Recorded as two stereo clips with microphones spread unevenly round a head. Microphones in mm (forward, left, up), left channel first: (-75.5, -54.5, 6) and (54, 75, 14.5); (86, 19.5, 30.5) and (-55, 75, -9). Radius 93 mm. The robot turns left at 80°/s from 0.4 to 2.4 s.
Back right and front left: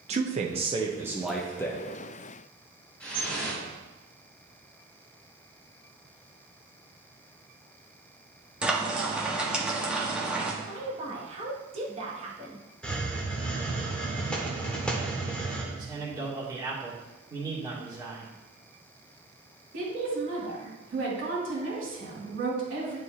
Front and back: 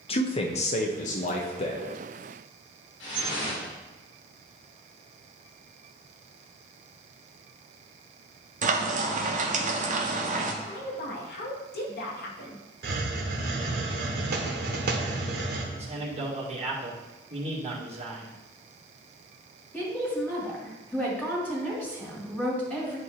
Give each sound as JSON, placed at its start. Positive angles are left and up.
{"t": 0.1, "sound": "a man speaking", "azimuth_deg": 25, "distance_m": 0.8}
{"t": 3.0, "sound": "dripping", "azimuth_deg": -50, "distance_m": 2.5}
{"t": 8.6, "sound": "frying", "azimuth_deg": 130, "distance_m": 1.2}
{"t": 10.6, "sound": "a woman speaking", "azimuth_deg": -10, "distance_m": 1.6}
{"t": 12.8, "sound": "a hiss", "azimuth_deg": 140, "distance_m": 1.3}
{"t": 15.7, "sound": "a man speaking", "azimuth_deg": 115, "distance_m": 2.5}
{"t": 19.7, "sound": "a woman speaking", "azimuth_deg": 65, "distance_m": 3.0}